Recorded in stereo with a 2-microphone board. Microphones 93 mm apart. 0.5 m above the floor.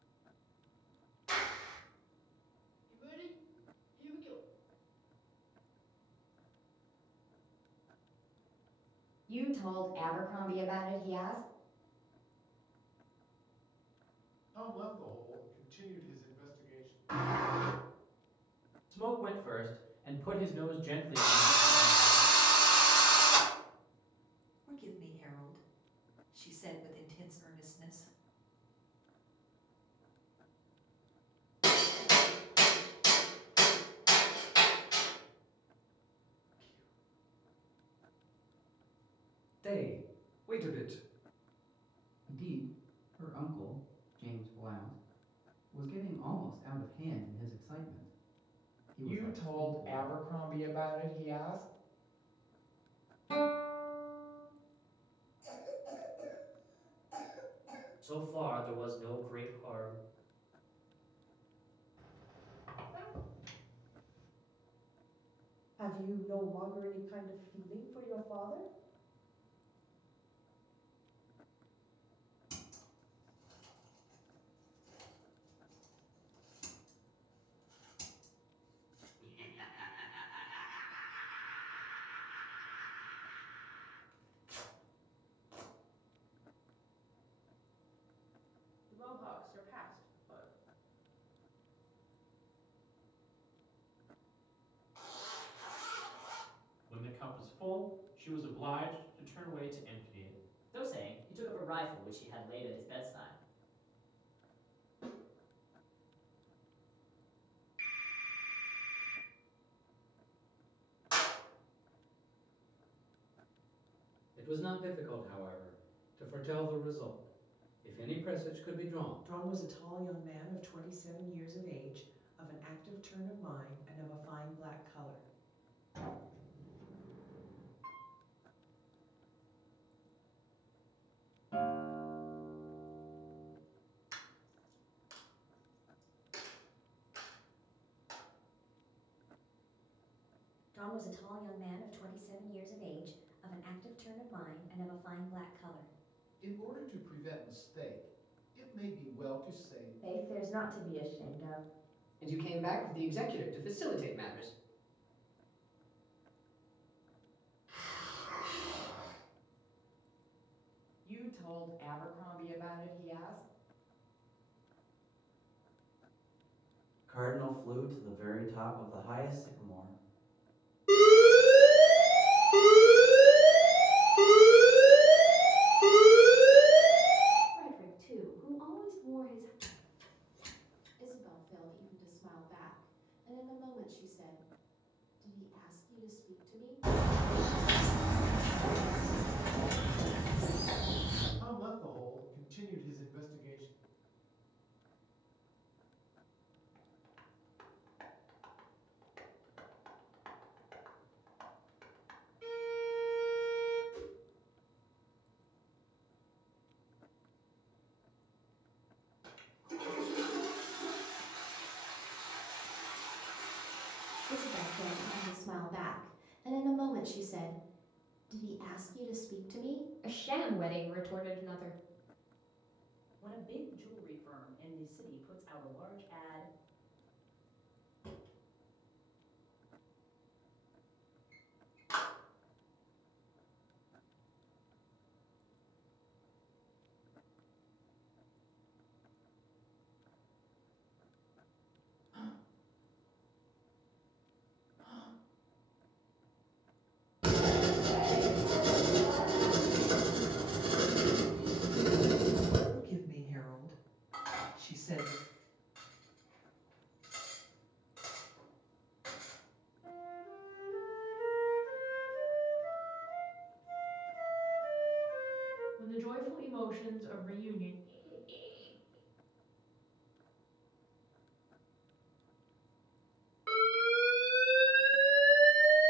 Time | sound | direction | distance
1.3 | a clap | 5° left (ahead or behind) | 0.7 m
2.9 | a child speaking | 75° left (ahead or behind) | 1.1 m
9.3 | a woman speaking | 25° right (ahead or behind) | 1.0 m
14.5 | a man speaking | 15° left (ahead or behind) | 1.4 m
17.1 | a sliding door | 25° left (ahead or behind) | 1.8 m
18.9 | a man speaking | 25° left (ahead or behind) | 0.9 m
21.1 | a drill | 5° left (ahead or behind) | 1.5 m
24.7 | a woman speaking | 10° left (ahead or behind) | 0.8 m
31.6 | hammering | 45° left (ahead or behind) | 0.6 m
36.6 | whispering | 10° left (ahead or behind) | 0.8 m
39.6 | a man speaking | 20° left (ahead or behind) | 0.7 m
42.3 | a man speaking | 50° right (ahead or behind) | 1.0 m
49.0 | a woman speaking | 40° left (ahead or behind) | 1.5 m
53.3 | a guitar | 85° left | 1.2 m
55.4 | a cough | 20° left (ahead or behind) | 1.0 m
58.0 | a man speaking | 10° right (ahead or behind) | 1.3 m
62.0 | a squeak | 40° right (ahead or behind) | 0.9 m
65.8 | a woman speaking | 35° left (ahead or behind) | 1.3 m
72.5 | scissors | 40° left (ahead or behind) | 1.4 m
79.2 | laughter | 5° right (ahead or behind) | 0.8 m
84.1 | tearing paper | 20° right (ahead or behind) | 0.6 m
88.9 | a woman speaking | 25° right (ahead or behind) | 0.8 m
95.0 | a zipper | 30° left (ahead or behind) | 0.7 m
96.9 | a man speaking | 10° left (ahead or behind) | 1.5 m
100.7 | a man speaking | 30° right (ahead or behind) | 1.4 m
105.0 | a snare drum | 15° right (ahead or behind) | 1.5 m
107.8 | a phone ringing | 50° left (ahead or behind) | 1.0 m
111.1 | a clap | 55° left (ahead or behind) | 1.5 m
114.4 | a man speaking | 45° left (ahead or behind) | 1.1 m
119.2 | a woman speaking | 10° right (ahead or behind) | 0.8 m
125.9 | a sliding door | 35° right (ahead or behind) | 1.4 m
127.8 | a piano | 35° right (ahead or behind) | 0.7 m
131.5 | a guitar | 60° left (ahead or behind) | 0.7 m
134.1 | a dropped coin | 35° right (ahead or behind) | 0.7 m
140.7 | a woman speaking | 15° left (ahead or behind) | 0.8 m
146.4 | a man speaking | 50° left (ahead or behind) | 1.7 m
150.0 | a woman speaking | 15° left (ahead or behind) | 0.7 m
152.2 | a man speaking | 15° left (ahead or behind) | 0.8 m
157.7 | a hiss | 15° right (ahead or behind) | 0.7 m
161.1 | a woman speaking | 25° left (ahead or behind) | 0.7 m
167.1 | a man speaking | 35° right (ahead or behind) | 1.3 m
170.9 | an alarm | 30° left (ahead or behind) | 1.4 m
177.5 | a woman speaking | 45° left (ahead or behind) | 1.8 m
179.6 | scissors | 70° left (ahead or behind) | 1.1 m
181.0 | a woman speaking | 45° right (ahead or behind) | 1.4 m
186.8 | a bird | 45° right (ahead or behind) | 1.4 m
191.4 | a man speaking | 30° right (ahead or behind) | 1.3 m
196.8 | tapping | 5° right (ahead or behind) | 0.6 m
202.4 | a violin | centre (ahead or behind) | 1.5 m
203.9 | a whoosh | 25° left (ahead or behind) | 0.7 m
209.2 | a toilet flushing | 55° right (ahead or behind) | 0.7 m
214.3 | a woman speaking | 15° right (ahead or behind) | 0.7 m
220.0 | a woman speaking | centre (ahead or behind) | 1.6 m
223.2 | a woman speaking | 30° left (ahead or behind) | 1.2 m
228.0 | a drawer | 25° left (ahead or behind) | 1.6 m
231.9 | a clap | 30° left (ahead or behind) | 0.6 m
242.1 | a gasp | 45° left (ahead or behind) | 1.8 m
247.2 | writing | 70° right (ahead or behind) | 0.5 m
252.7 | a woman speaking | 35° left (ahead or behind) | 1.7 m
254.1 | dishes clattering | 10° left (ahead or behind) | 1.0 m
259.8 | a flute | 80° left | 1.5 m
265.8 | a woman speaking | 5° right (ahead or behind) | 1.1 m
267.8 | a squeak | 70° right (ahead or behind) | 0.7 m
273.5 | an alarm | 15° left (ahead or behind) | 1.0 m